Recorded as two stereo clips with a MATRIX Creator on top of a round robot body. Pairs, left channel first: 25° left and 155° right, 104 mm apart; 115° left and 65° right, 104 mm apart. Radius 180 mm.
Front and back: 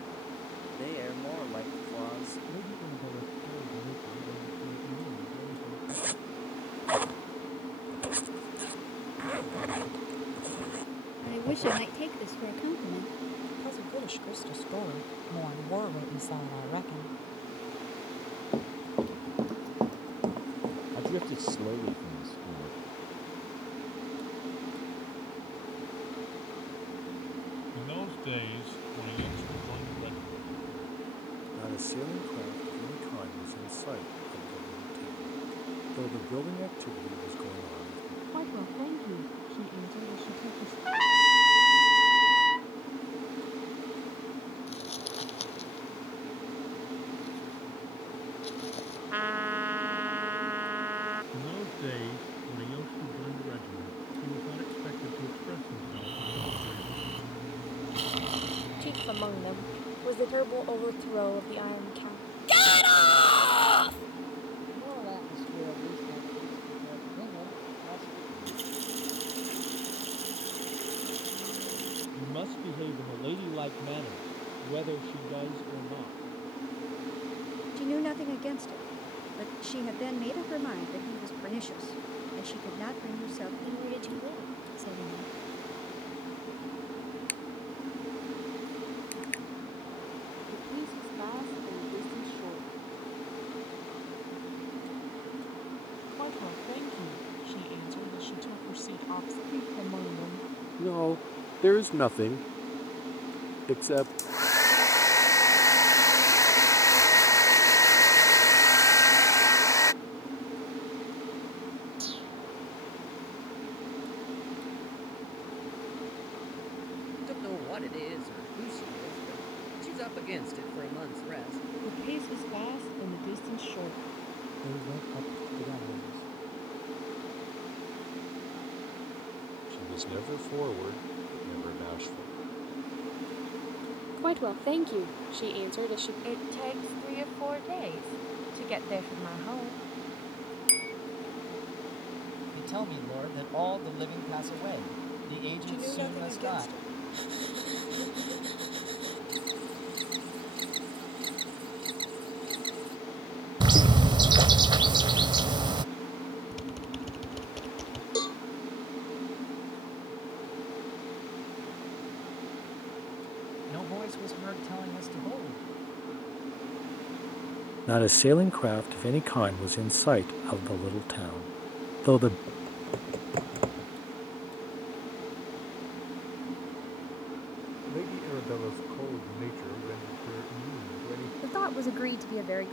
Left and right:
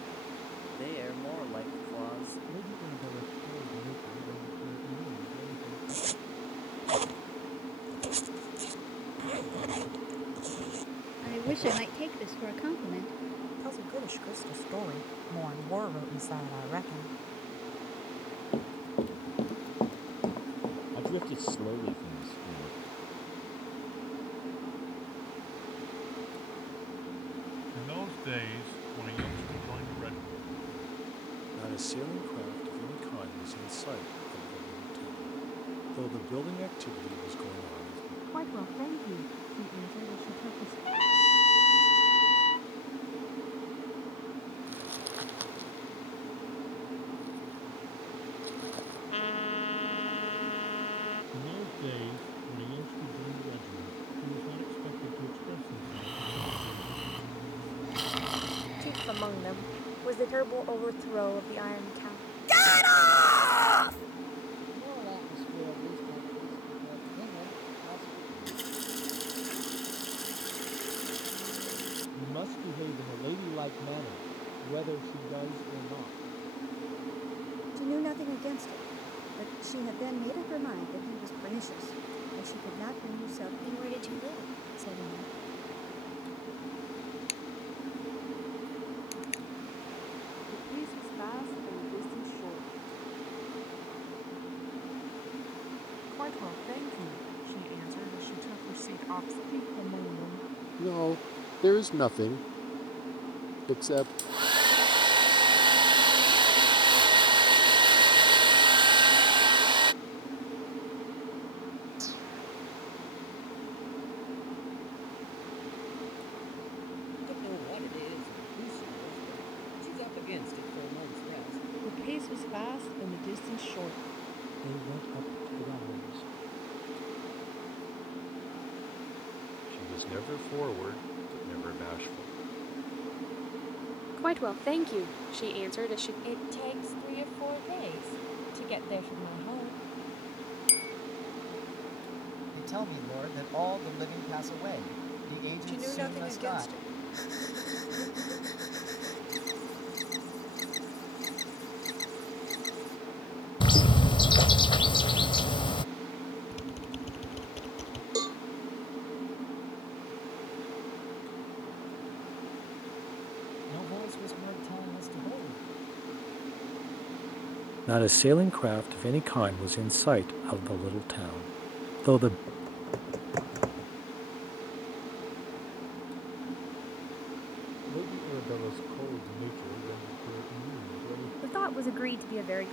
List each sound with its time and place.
0.7 s a man speaking: 65° left
2.5 s a man speaking: 10° right
5.9 s a zipper: 85° right
11.2 s a woman speaking: 15° left
13.6 s a woman speaking: 5° right
18.5 s running footsteps: 80° left; by 21.9 s 170° left
20.9 s a man speaking: 150° left
27.7 s a man speaking: 5° left
29.2 s an explosion: 25° left
31.6 s a man speaking: 160° right
38.3 s a woman speaking: straight behind
40.9 s a trumpet: 110° left
44.7 s crumpling: 5° left
49.1 s a trumpet: 130° left
51.3 s a man speaking: 55° right
55.8 s snoring: 155° right
58.8 s a woman speaking: 50° left
62.5 s a shout: 50° left
64.7 s a man speaking: 105° right
68.3 s a running tap: 160° right
72.2 s a woman speaking: 125° right
77.8 s a woman speaking: 55° right
83.6 s a woman speaking: 155° right
87.3 s a crack: 95° left
90.5 s a woman speaking: 175° left
96.1 s a woman speaking: straight ahead
99.5 s a woman speaking: 110° left
100.8 s a man speaking: 85° left
104.0 s a hair dryer: 35° right
112.0 s a whoosh: 130° right
117.3 s a woman speaking: 110° left
121.8 s a woman speaking: 25° left
124.6 s a man speaking: 95° right
129.7 s a man speaking: 175° right
134.2 s a woman speaking: 165° right
136.2 s a woman speaking: 125° left
140.7 s a bell: 100° left
142.6 s a man speaking: 120° right
145.7 s a woman speaking: 20° left
147.1 s breathing: 170° left
149.3 s an alarm: 170° left
153.6 s a bird: 155° left
156.5 s typing on a keyboard: 110° left
158.2 s a cowbell: 20° right
163.7 s a man speaking: 105° left
167.9 s a man speaking: 25° right
172.5 s typing on a keyboard: 125° right
177.9 s a man speaking: 95° right
181.4 s a woman speaking: 55° left